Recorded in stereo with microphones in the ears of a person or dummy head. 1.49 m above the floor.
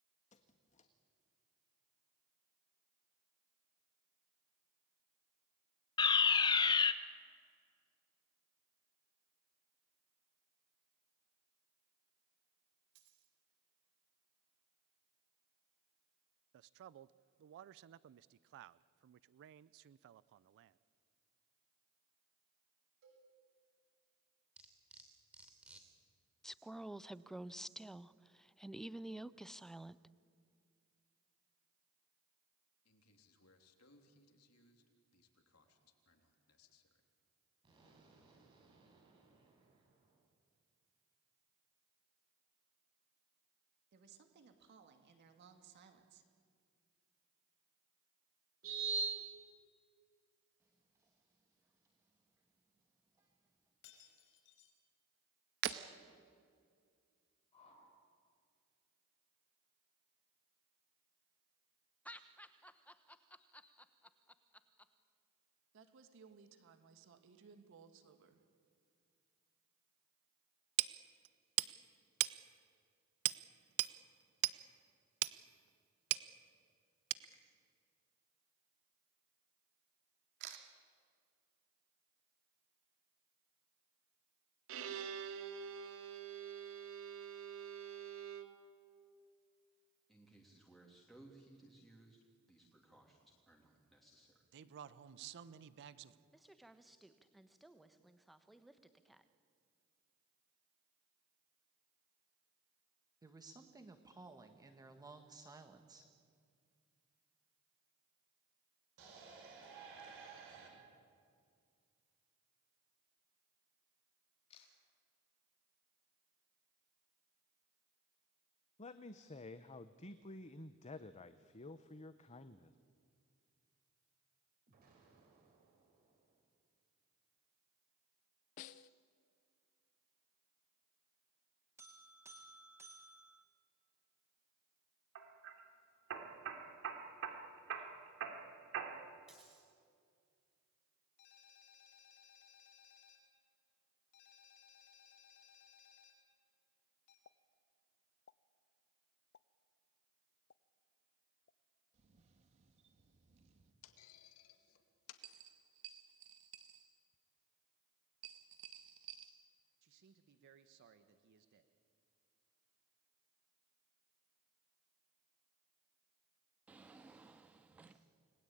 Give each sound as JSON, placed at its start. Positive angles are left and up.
{"t": 0.3, "sound": "a squeak", "side_deg": 35, "distance_m": 1.5}
{"t": 6.0, "sound": "a fire alarm", "side_deg": 25, "distance_m": 0.8}
{"t": 12.9, "sound": "a dropped coin", "side_deg": -75, "distance_m": 3.0}
{"t": 16.5, "sound": "a man speaking", "side_deg": -60, "distance_m": 0.5}
{"t": 23.0, "sound": "a cowbell", "side_deg": -65, "distance_m": 6.5}
{"t": 24.6, "sound": "cutlery clinking", "side_deg": -10, "distance_m": 2.5}
{"t": 26.4, "sound": "a woman speaking", "side_deg": 0, "distance_m": 0.6}
{"t": 32.9, "sound": "a man speaking", "side_deg": 85, "distance_m": 3.0}
{"t": 37.6, "sound": "an explosion", "side_deg": -30, "distance_m": 9.0}
{"t": 43.9, "sound": "a woman speaking", "side_deg": -55, "distance_m": 2.5}
{"t": 48.6, "sound": "a car horn", "side_deg": -50, "distance_m": 8.5}
{"t": 50.6, "sound": "whispering", "side_deg": -15, "distance_m": 2.0}
{"t": 53.8, "sound": "breaking glass", "side_deg": 70, "distance_m": 5.0}
{"t": 55.6, "sound": "breaking glass", "side_deg": -50, "distance_m": 1.1}
{"t": 57.5, "sound": "a whoosh", "side_deg": 35, "distance_m": 6.5}
{"t": 62.0, "sound": "laughter", "side_deg": 10, "distance_m": 1.1}
{"t": 65.7, "sound": "a woman speaking", "side_deg": -70, "distance_m": 2.5}
{"t": 70.8, "sound": "hammering", "side_deg": -80, "distance_m": 0.9}
{"t": 77.2, "sound": "a finger snap", "side_deg": 15, "distance_m": 3.0}
{"t": 80.4, "sound": "a camera shutter", "side_deg": -60, "distance_m": 2.5}
{"t": 84.7, "sound": "a violin", "side_deg": -80, "distance_m": 2.5}
{"t": 90.1, "sound": "a man speaking", "side_deg": 0, "distance_m": 3.0}
{"t": 94.5, "sound": "a man speaking", "side_deg": -65, "distance_m": 1.3}
{"t": 96.3, "sound": "a woman speaking", "side_deg": 0, "distance_m": 1.3}
{"t": 103.2, "sound": "a woman speaking", "side_deg": -15, "distance_m": 1.6}
{"t": 109.0, "sound": "a shout", "side_deg": -70, "distance_m": 6.5}
{"t": 114.5, "sound": "a camera shutter", "side_deg": 35, "distance_m": 4.0}
{"t": 118.8, "sound": "a man speaking", "side_deg": 35, "distance_m": 0.7}
{"t": 124.7, "sound": "an explosion", "side_deg": -45, "distance_m": 5.5}
{"t": 128.6, "sound": "a snare drum", "side_deg": 40, "distance_m": 0.6}
{"t": 131.8, "sound": "a buzzer", "side_deg": -15, "distance_m": 2.0}
{"t": 135.2, "sound": "hammering", "side_deg": -75, "distance_m": 3.5}
{"t": 139.3, "sound": "a dropped coin", "side_deg": 0, "distance_m": 4.5}
{"t": 141.2, "sound": "a ringtone", "side_deg": 60, "distance_m": 4.0}
{"t": 147.2, "sound": "a pop", "side_deg": 55, "distance_m": 0.6}
{"t": 151.9, "sound": "a camera shutter", "side_deg": -40, "distance_m": 2.0}
{"t": 153.8, "sound": "a clunk", "side_deg": 80, "distance_m": 1.9}
{"t": 155.2, "sound": "a dropped coin", "side_deg": -25, "distance_m": 0.8}
{"t": 159.8, "sound": "a man speaking", "side_deg": -60, "distance_m": 1.2}
{"t": 166.7, "sound": "a drawer", "side_deg": -10, "distance_m": 1.0}